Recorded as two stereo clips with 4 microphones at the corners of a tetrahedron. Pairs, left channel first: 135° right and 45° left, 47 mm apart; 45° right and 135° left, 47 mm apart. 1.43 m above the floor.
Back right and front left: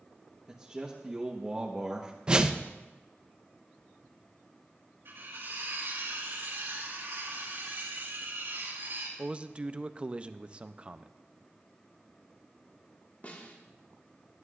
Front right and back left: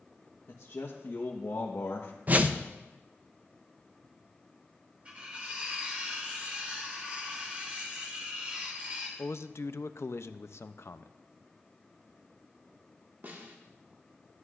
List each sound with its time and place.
0.5 s a man speaking: 35° right, 1.1 m
2.3 s a whoosh: 100° left, 0.7 m
5.0 s cutlery clinking: 75° left, 3.5 m
9.2 s a man speaking: 20° right, 0.6 m
13.2 s a snare drum: 175° left, 1.6 m